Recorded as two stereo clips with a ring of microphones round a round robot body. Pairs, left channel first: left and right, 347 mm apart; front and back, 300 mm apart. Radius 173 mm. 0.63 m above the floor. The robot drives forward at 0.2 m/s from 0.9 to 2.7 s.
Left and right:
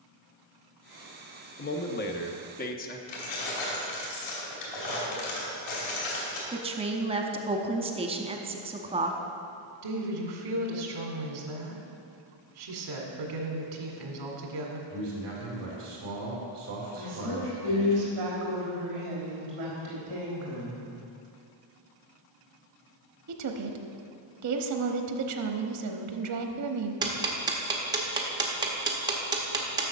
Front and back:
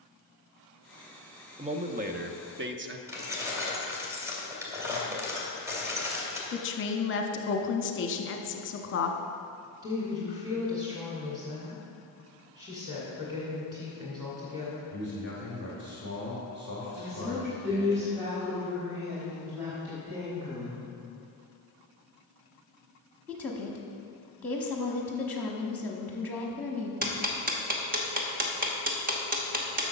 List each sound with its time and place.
1.6 s a man speaking: 125° left, 0.6 m; by 3.0 s 145° left, 0.7 m
3.1 s keys jangling: 100° left, 2.5 m
6.5 s a woman speaking: 25° right, 0.7 m
9.8 s a woman speaking: 100° right, 1.8 m
14.9 s a man speaking: 140° right, 2.5 m
16.9 s a woman speaking: 125° right, 3.5 m
23.3 s a woman speaking: 85° right, 0.9 m
27.0 s ticking: 155° right, 1.0 m